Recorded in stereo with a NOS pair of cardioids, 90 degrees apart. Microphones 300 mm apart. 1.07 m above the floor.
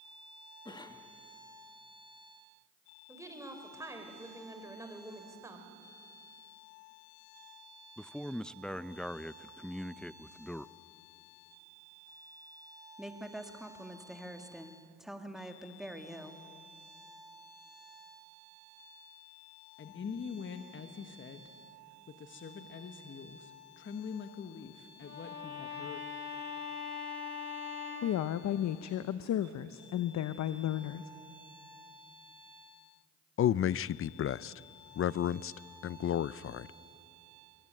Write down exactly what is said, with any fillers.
I'm getting awful tired of living under another woman's thumb. Before Miss Berengaria could communicate with Dur. Make my best compliments to Harriston. Tell him I have been very ill. And in he went, as he said, with the servant at his heels, trembling like a leaf at what he had heard. We are by nature observers, and thereby learners. Oh, may she be blessed, reverenced, and glorified.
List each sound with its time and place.
0.7 s a cough: 15° left, 2 m
3.1 s a woman speaking: 10° right, 4 m
8.0 s a man speaking: 5° left, 0.5 m
13.0 s a woman speaking: straight ahead, 2.5 m
19.8 s a woman speaking: 40° left, 1.4 m
25.0 s a violin: 65° left, 8 m
28.0 s a woman speaking: 70° left, 0.8 m
33.4 s a man speaking: 50° left, 0.5 m